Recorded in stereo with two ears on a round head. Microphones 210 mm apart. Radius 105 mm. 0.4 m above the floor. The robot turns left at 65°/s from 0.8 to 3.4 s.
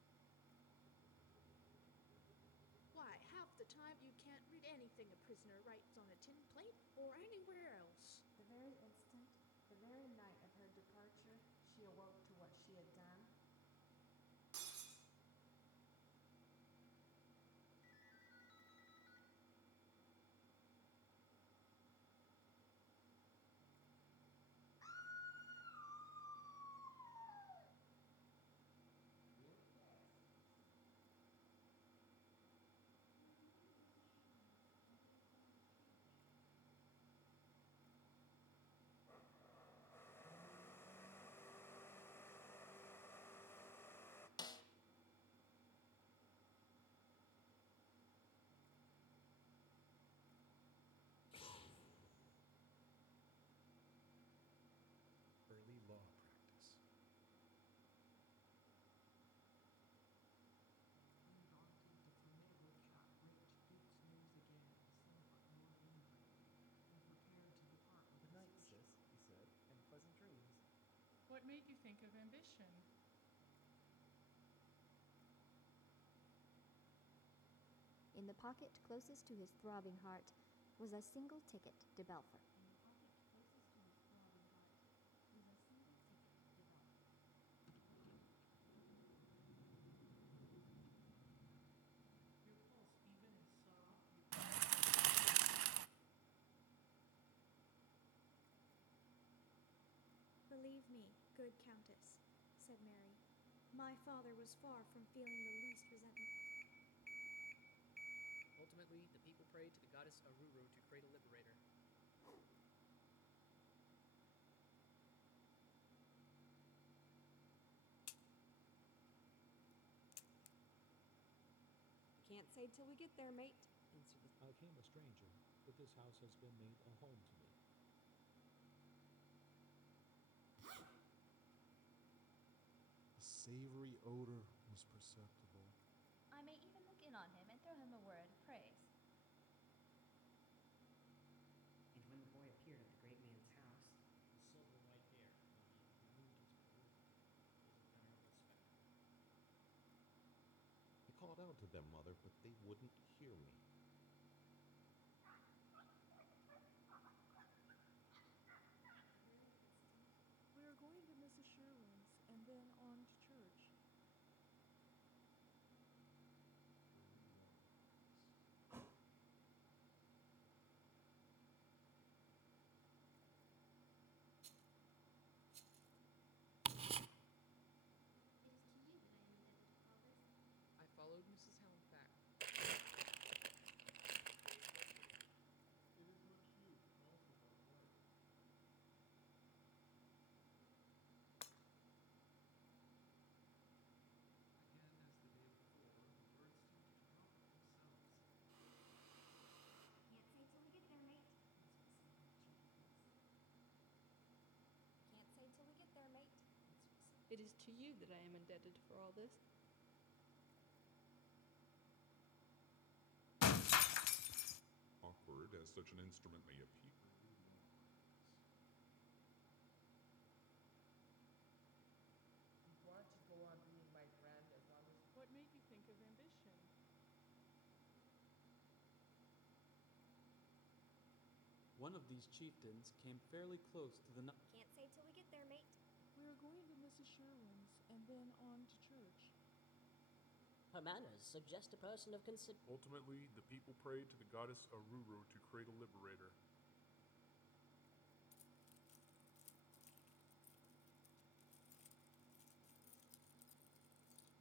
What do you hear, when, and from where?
2.9 s a woman speaking: 40° left (ahead or behind), 1.0 m
8.4 s a woman speaking: 15° left (ahead or behind), 3.5 m
14.5 s breaking glass: 50° right (ahead or behind), 8 m
17.8 s a ringtone: 50° left (ahead or behind), 3.5 m
24.8 s a scream: 15° left (ahead or behind), 3.5 m
29.4 s a man speaking: 25° left (ahead or behind), 4 m
33.2 s a woman speaking: 80° left, 10 m
39.1 s a blender: 10° left (ahead or behind), 2 m
44.4 s a snare drum: 20° left (ahead or behind), 1.7 m
51.3 s an explosion: 25° left (ahead or behind), 1.2 m
55.5 s a man speaking: 35° right (ahead or behind), 1.9 m
61.2 s a woman speaking: 70° left (ahead or behind), 4 m
68.2 s a man speaking: 10° left (ahead or behind), 2.5 m
71.3 s a woman speaking: 45° right (ahead or behind), 2 m
78.1 s a woman speaking: 15° left (ahead or behind), 0.8 m
82.5 s a woman speaking: 55° left (ahead or behind), 2.5 m
87.7 s a sliding door: 75° left (ahead or behind), 3.5 m
92.4 s a woman speaking: 35° right (ahead or behind), 7 m
94.3 s a bird: 60° right (ahead or behind), 0.8 m
100.5 s a woman speaking: 40° left (ahead or behind), 1.1 m
105.3 s an alarm clock: centre (ahead or behind), 1.3 m
108.6 s a man speaking: 40° left (ahead or behind), 1.0 m
112.2 s a whoosh: 15° left (ahead or behind), 1.5 m
118.1 s a crack: 65° left (ahead or behind), 0.7 m
122.2 s a woman speaking: 25° left (ahead or behind), 1.0 m
124.4 s a man speaking: 30° right (ahead or behind), 0.8 m
130.6 s a zipper: 50° right (ahead or behind), 4.5 m
133.2 s a man speaking: 20° right (ahead or behind), 0.9 m
136.3 s a woman speaking: 5° right (ahead or behind), 3 m
141.9 s a man speaking: 5° right (ahead or behind), 8 m
144.3 s a man speaking: 30° left (ahead or behind), 5.5 m
151.1 s a man speaking: 25° left (ahead or behind), 0.9 m
155.2 s a squeak: 80° right, 6 m
159.1 s a woman speaking: 80° left, 7.5 m
160.5 s a woman speaking: 10° right (ahead or behind), 1.1 m
166.9 s a man speaking: 60° left (ahead or behind), 7.5 m
168.7 s a thud: 10° right (ahead or behind), 0.8 m
174.4 s a rattle: 30° right (ahead or behind), 0.7 m
176.7 s ticking: 25° right (ahead or behind), 0.7 m
178.4 s a woman speaking: 70° right (ahead or behind), 6.5 m
180.8 s a woman speaking: 45° left (ahead or behind), 1.1 m
182.4 s crumpling: 40° right (ahead or behind), 1.3 m
186.0 s a woman speaking: 25° left (ahead or behind), 5.5 m
191.4 s breaking glass: 25° left (ahead or behind), 1.0 m
194.6 s a man speaking: 50° left (ahead or behind), 4.5 m
198.5 s breathing: 65° right (ahead or behind), 5.5 m
200.0 s a woman speaking: 75° left (ahead or behind), 4 m
205.0 s a woman speaking: 20° left (ahead or behind), 2.5 m
207.3 s a woman speaking: 30° right (ahead or behind), 1.5 m
213.4 s breaking glass: 75° left (ahead or behind), 0.7 m
215.0 s a man speaking: 35° right (ahead or behind), 1.7 m
217.0 s a man speaking: 70° left (ahead or behind), 6 m
222.7 s a woman speaking: 40° right (ahead or behind), 2 m
225.2 s a woman speaking: centre (ahead or behind), 1.3 m
231.8 s a man speaking: 20° left (ahead or behind), 1.2 m
234.4 s a woman speaking: 30° right (ahead or behind), 1.3 m
236.2 s a woman speaking: 20° left (ahead or behind), 0.8 m
240.7 s a man speaking: 20° left (ahead or behind), 1.3 m
242.7 s a man speaking: 10° left (ahead or behind), 1.1 m
248.3 s keys jangling: 30° left (ahead or behind), 1.2 m